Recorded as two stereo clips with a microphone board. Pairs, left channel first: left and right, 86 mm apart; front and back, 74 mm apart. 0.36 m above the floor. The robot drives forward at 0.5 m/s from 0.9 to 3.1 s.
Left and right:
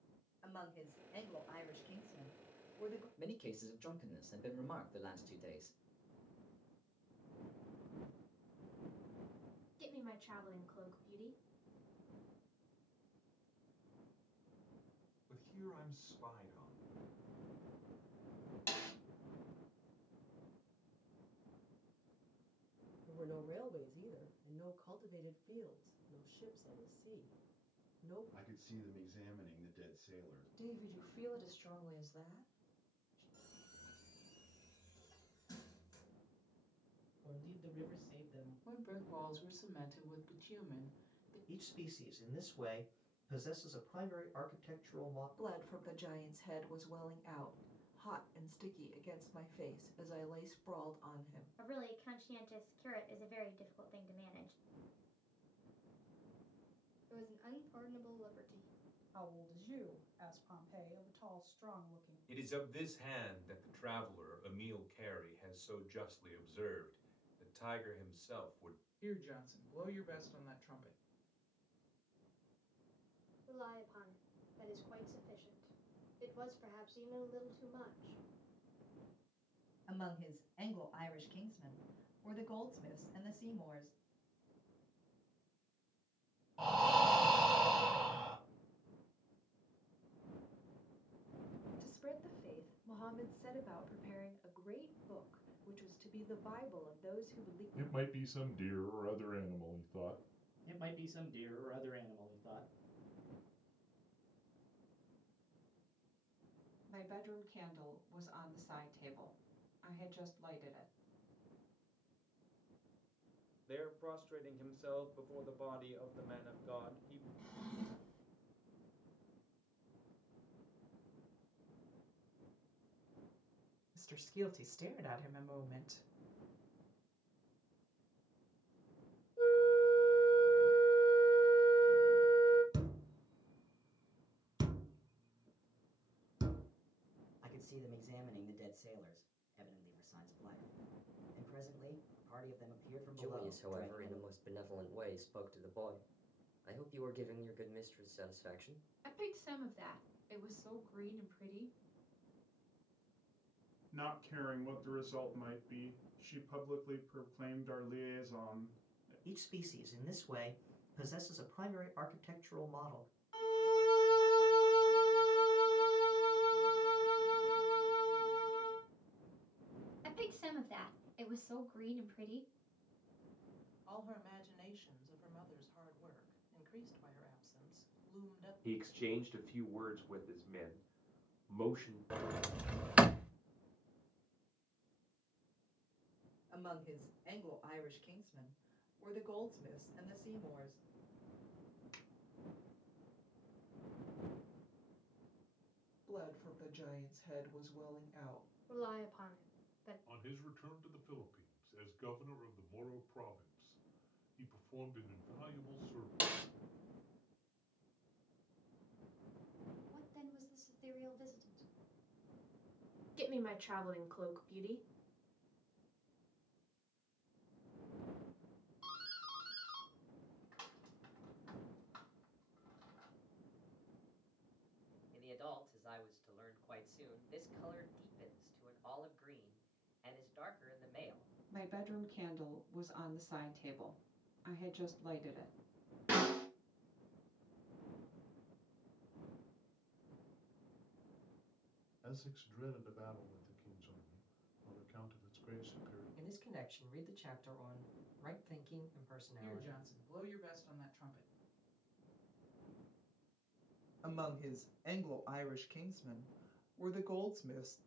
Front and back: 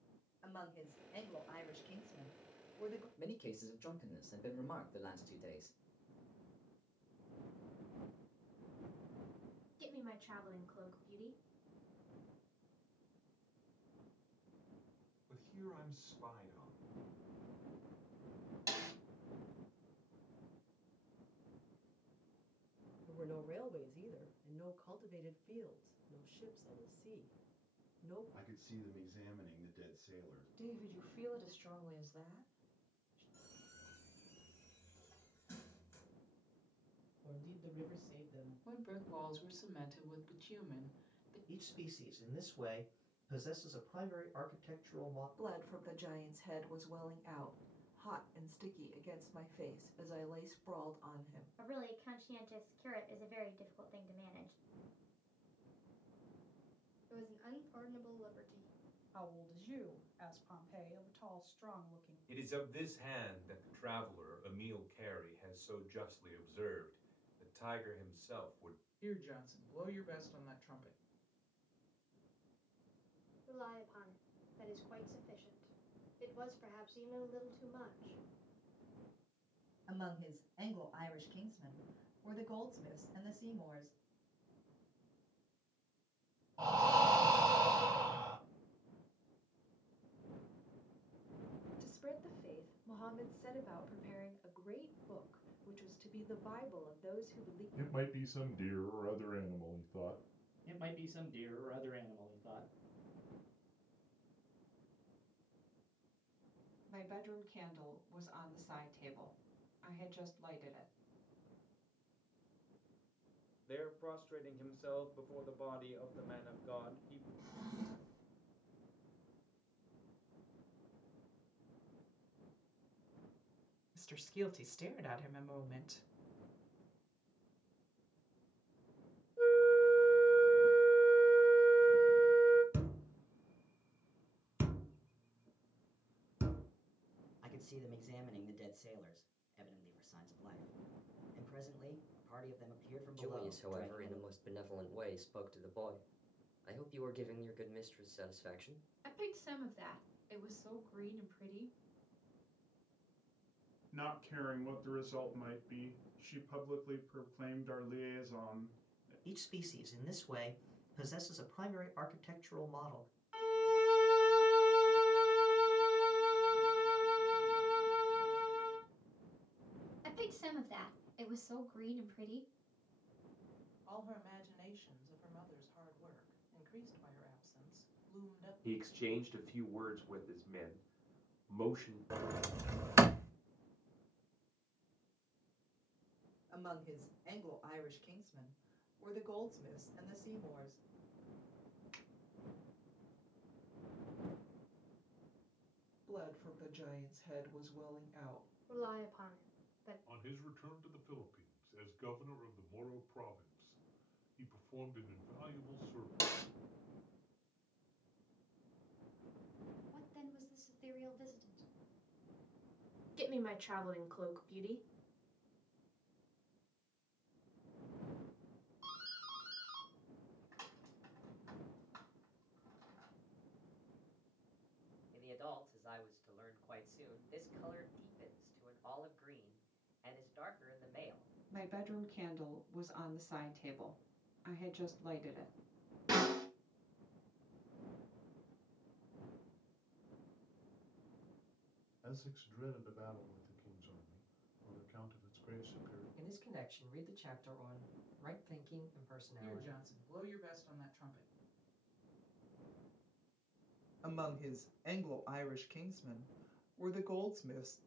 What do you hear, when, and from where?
0.4 s a woman speaking: 40° left, 1.7 m; by 3.1 s 115° left, 1.5 m
3.2 s a man speaking: 20° left, 1.0 m
9.8 s a woman speaking: 170° right, 3 m
15.3 s a man speaking: 130° left, 1.5 m
18.7 s a snare drum: 145° left, 1.3 m
23.1 s a woman speaking: 120° right, 1.9 m
28.3 s a man speaking: 150° right, 2.5 m
30.6 s a woman speaking: 125° left, 1.6 m
33.3 s a squeak: 55° left, 1.1 m
37.2 s a man speaking: 175° right, 2.5 m
38.6 s a woman speaking: 75° left, 1.4 m
41.5 s a man speaking: straight behind, 2.5 m
45.4 s a woman speaking: 165° left, 1.3 m
51.6 s a woman speaking: 140° left, 1.7 m
57.1 s a woman speaking: 135° right, 1.9 m
59.1 s a woman speaking: 120° right, 1.3 m
62.3 s a man speaking: 170° left, 1.7 m
69.0 s a woman speaking: 55° left, 1.6 m
73.5 s a woman speaking: 110° right, 1.0 m
79.9 s a woman speaking: 165° left, 2 m
86.6 s breathing: 175° right, 2.5 m
91.8 s a woman speaking: 45° left, 0.8 m
97.8 s a man speaking: 30° left, 1.6 m
100.7 s a man speaking: 125° right, 3.5 m
106.9 s a woman speaking: 140° right, 3 m
113.7 s a man speaking: 35° right, 0.8 m
117.4 s a drawer: 165° left, 1.2 m
124.0 s a woman speaking: 95° right, 1.1 m
129.4 s a flute: 75° left, 1.1 m
132.7 s a thud: 120° right, 0.6 m
137.4 s a man speaking: 105° right, 1.6 m
143.2 s a man speaking: 115° right, 0.9 m
149.0 s a woman speaking: 140° right, 1.8 m
153.9 s a man speaking: 140° right, 3 m
159.2 s a man speaking: 90° right, 1.4 m
163.3 s a violin: 105° left, 0.6 m
170.0 s a woman speaking: 160° right, 2 m
173.9 s a woman speaking: 170° right, 1.9 m
178.6 s a man speaking: 155° right, 3.5 m
182.1 s a sliding door: 160° right, 0.5 m
186.5 s a woman speaking: 155° right, 3 m
191.9 s a finger snap: 115° left, 1.7 m
196.1 s a woman speaking: 130° left, 1.1 m
198.7 s a woman speaking: 160° left, 1.2 m
200.1 s a man speaking: 145° left, 1.7 m
206.2 s a snare drum: 25° right, 0.6 m
209.9 s a woman speaking: 130° right, 2.5 m
213.2 s a woman speaking: 130° right, 1.0 m
218.8 s a doorbell: 160° right, 2.5 m
225.1 s a man speaking: 170° right, 1.7 m
231.5 s a woman speaking: 135° right, 2.5 m
236.1 s a snare drum: 155° right, 2 m
242.0 s a man speaking: 175° left, 2 m
246.2 s a man speaking: 175° right, 2.5 m
249.4 s a woman speaking: 145° right, 3 m
254.0 s a woman speaking: 140° right, 1.5 m